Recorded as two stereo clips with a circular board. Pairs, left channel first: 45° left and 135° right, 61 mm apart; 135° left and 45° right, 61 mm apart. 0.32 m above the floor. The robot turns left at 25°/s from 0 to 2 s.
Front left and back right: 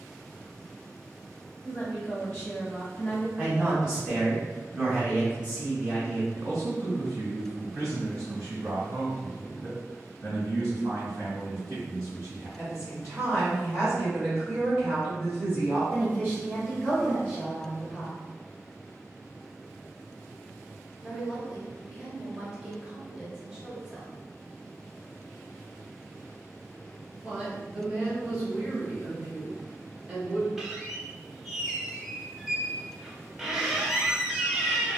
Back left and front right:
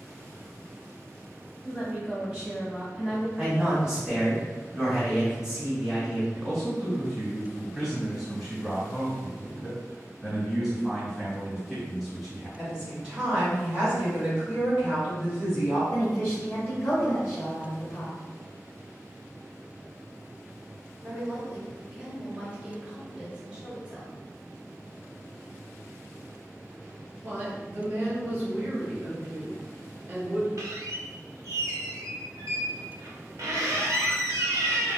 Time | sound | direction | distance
1.6 | a woman speaking | 20° left | 1.1 m
3.4 | a man speaking | 95° right | 1.0 m
6.3 | a man speaking | 135° right | 1.8 m
12.6 | a woman speaking | 100° right | 1.6 m
15.9 | a woman speaking | 145° right | 1.0 m
21.0 | a woman speaking | 70° right | 0.9 m
27.2 | a woman speaking | 65° right | 1.1 m
30.6 | a squeak | 55° right | 0.5 m